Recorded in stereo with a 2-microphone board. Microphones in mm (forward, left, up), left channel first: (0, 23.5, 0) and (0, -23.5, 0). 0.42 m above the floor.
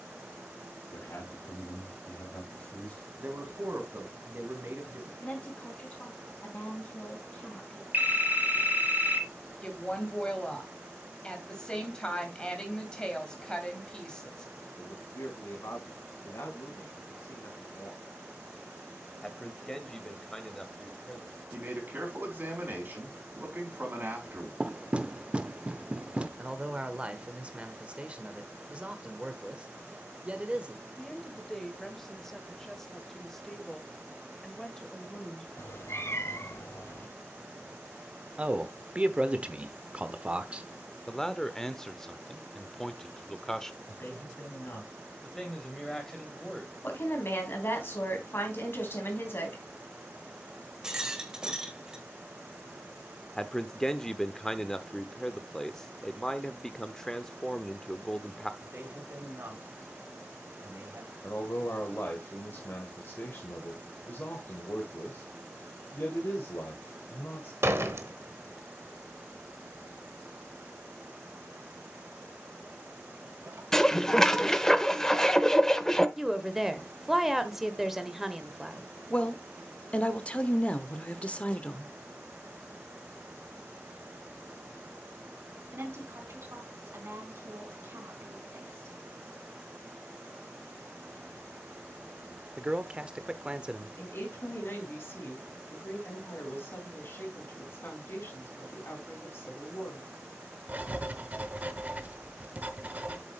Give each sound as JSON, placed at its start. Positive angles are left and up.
{"t": 0.9, "sound": "a man speaking", "side_deg": 50, "distance_m": 4.5}
{"t": 3.2, "sound": "a man speaking", "side_deg": -45, "distance_m": 2.5}
{"t": 5.2, "sound": "a woman speaking", "side_deg": 30, "distance_m": 3.0}
{"t": 7.9, "sound": "a phone ringing", "side_deg": -35, "distance_m": 3.5}
{"t": 9.6, "sound": "a woman speaking", "side_deg": 20, "distance_m": 3.0}
{"t": 14.8, "sound": "a man speaking", "side_deg": 65, "distance_m": 3.5}
{"t": 19.2, "sound": "a man speaking", "side_deg": 10, "distance_m": 1.7}
{"t": 21.5, "sound": "a man speaking", "side_deg": -40, "distance_m": 4.5}
{"t": 24.6, "sound": "knocking", "side_deg": -25, "distance_m": 0.7}
{"t": 26.4, "sound": "a man speaking", "side_deg": -25, "distance_m": 1.4}
{"t": 30.8, "sound": "a woman speaking", "side_deg": 5, "distance_m": 1.6}
{"t": 35.6, "sound": "a cat meowing", "side_deg": 70, "distance_m": 1.3}
{"t": 38.4, "sound": "a man speaking", "side_deg": -25, "distance_m": 0.9}
{"t": 41.1, "sound": "a man speaking", "side_deg": 10, "distance_m": 0.9}
{"t": 43.9, "sound": "a man speaking", "side_deg": 50, "distance_m": 5.0}
{"t": 45.2, "sound": "a man speaking", "side_deg": 10, "distance_m": 2.5}
{"t": 46.8, "sound": "a woman speaking", "side_deg": 50, "distance_m": 3.5}
{"t": 50.8, "sound": "a rattle", "side_deg": -10, "distance_m": 1.6}
{"t": 53.4, "sound": "a man speaking", "side_deg": 10, "distance_m": 0.8}
{"t": 58.6, "sound": "a man speaking", "side_deg": -60, "distance_m": 3.5}
{"t": 61.2, "sound": "a man speaking", "side_deg": 45, "distance_m": 1.6}
{"t": 67.6, "sound": "a door slam", "side_deg": -60, "distance_m": 1.2}
{"t": 73.7, "sound": "dishes clattering", "side_deg": 10, "distance_m": 0.7}
{"t": 76.2, "sound": "a woman speaking", "side_deg": -5, "distance_m": 1.2}
{"t": 79.1, "sound": "a woman speaking", "side_deg": 25, "distance_m": 1.0}
{"t": 85.7, "sound": "a woman speaking", "side_deg": -60, "distance_m": 3.5}
{"t": 92.6, "sound": "a man speaking", "side_deg": -20, "distance_m": 0.8}
{"t": 94.0, "sound": "a woman speaking", "side_deg": 55, "distance_m": 4.5}
{"t": 100.7, "sound": "writing", "side_deg": -30, "distance_m": 1.0}